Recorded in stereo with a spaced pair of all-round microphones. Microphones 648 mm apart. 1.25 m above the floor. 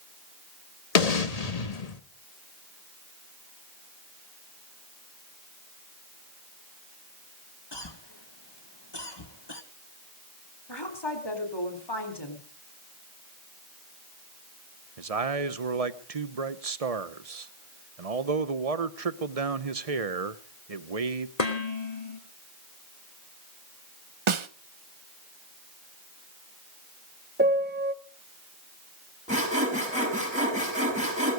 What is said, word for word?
Perhaps I'd better go and find him. His eyes were like two bright stars, and although the water trickled down his hair, it weighed.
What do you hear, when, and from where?
0.9 s an explosion: 75° left (ahead or behind), 1.3 m
7.7 s a cough: 40° left (ahead or behind), 2 m
10.7 s a woman speaking: 40° left (ahead or behind), 4 m
15.0 s a man speaking: 65° right (ahead or behind), 1.1 m
21.4 s dishes clattering: 85° left, 3 m
24.3 s a snare drum: 50° right (ahead or behind), 0.8 m
27.4 s a piano: 15° right (ahead or behind), 0.7 m
29.3 s sawing: 10° right (ahead or behind), 6 m